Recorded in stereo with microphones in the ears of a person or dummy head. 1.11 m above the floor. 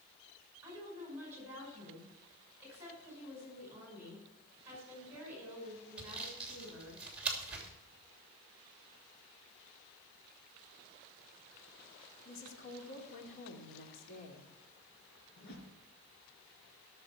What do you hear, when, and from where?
0.6 s a woman speaking: 15° right (ahead or behind), 5.5 m
6.0 s sawing: 5° right (ahead or behind), 3 m
12.2 s a woman speaking: 60° left (ahead or behind), 3 m
15.4 s a whoosh: 60° left (ahead or behind), 3 m